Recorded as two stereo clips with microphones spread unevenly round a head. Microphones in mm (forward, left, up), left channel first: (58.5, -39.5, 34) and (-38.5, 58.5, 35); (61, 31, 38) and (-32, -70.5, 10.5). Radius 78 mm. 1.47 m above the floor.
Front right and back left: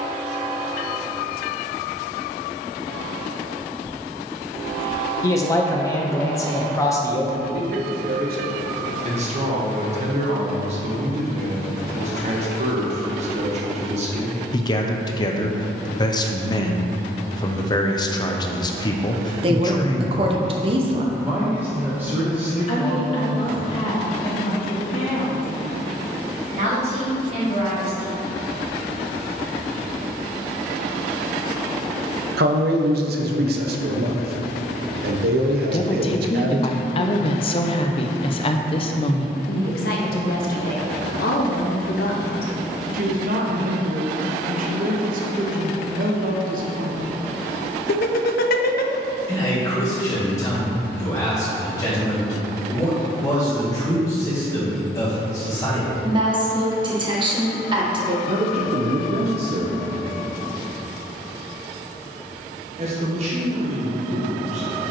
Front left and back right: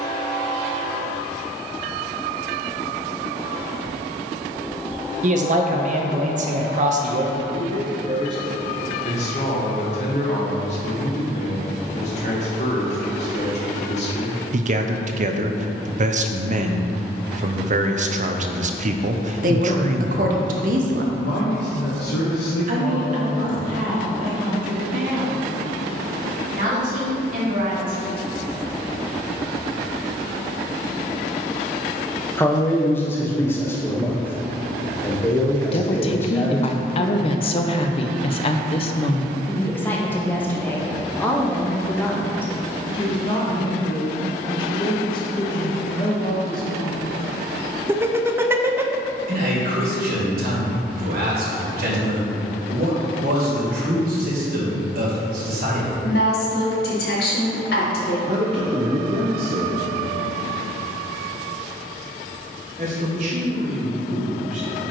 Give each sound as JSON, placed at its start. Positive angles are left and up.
{"t": 5.2, "sound": "a man speaking", "azimuth_deg": -115, "distance_m": 0.9}
{"t": 7.5, "sound": "a man speaking", "azimuth_deg": 165, "distance_m": 1.0}
{"t": 9.0, "sound": "a man speaking", "azimuth_deg": 95, "distance_m": 1.3}
{"t": 14.5, "sound": "a man speaking", "azimuth_deg": -105, "distance_m": 0.6}
{"t": 19.4, "sound": "a woman speaking", "azimuth_deg": -170, "distance_m": 0.8}
{"t": 21.1, "sound": "a man speaking", "azimuth_deg": 60, "distance_m": 1.1}
{"t": 22.7, "sound": "a woman speaking", "azimuth_deg": -100, "distance_m": 1.5}
{"t": 26.5, "sound": "a woman speaking", "azimuth_deg": -175, "distance_m": 1.7}
{"t": 32.4, "sound": "a man speaking", "azimuth_deg": 125, "distance_m": 0.8}
{"t": 35.7, "sound": "a woman speaking", "azimuth_deg": 5, "distance_m": 0.5}
{"t": 39.5, "sound": "a woman speaking", "azimuth_deg": -25, "distance_m": 1.2}
{"t": 42.9, "sound": "a woman speaking", "azimuth_deg": 110, "distance_m": 0.8}
{"t": 47.9, "sound": "laughter", "azimuth_deg": -60, "distance_m": 0.7}
{"t": 49.3, "sound": "a man speaking", "azimuth_deg": -115, "distance_m": 2.0}
{"t": 56.0, "sound": "a woman speaking", "azimuth_deg": 75, "distance_m": 1.3}
{"t": 58.3, "sound": "a man speaking", "azimuth_deg": 180, "distance_m": 0.6}
{"t": 62.8, "sound": "a man speaking", "azimuth_deg": 180, "distance_m": 1.6}